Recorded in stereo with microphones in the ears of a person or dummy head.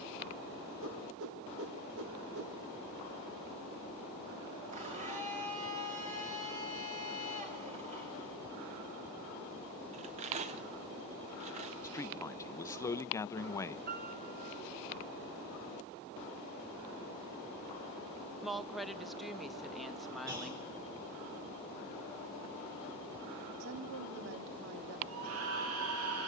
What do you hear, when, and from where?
0.8 s a whoosh: 75° right (ahead or behind), 3 m
4.7 s a blender: 35° right (ahead or behind), 3.5 m
9.9 s cutlery clinking: 35° right (ahead or behind), 1.6 m
11.8 s a man speaking: 15° left (ahead or behind), 0.7 m
13.9 s a piano: 50° right (ahead or behind), 2 m
18.4 s a woman speaking: centre (ahead or behind), 1.0 m
20.3 s a clunk: 20° right (ahead or behind), 7.5 m
23.6 s a woman speaking: 65° right (ahead or behind), 3 m
25.1 s a scream: 80° right, 3 m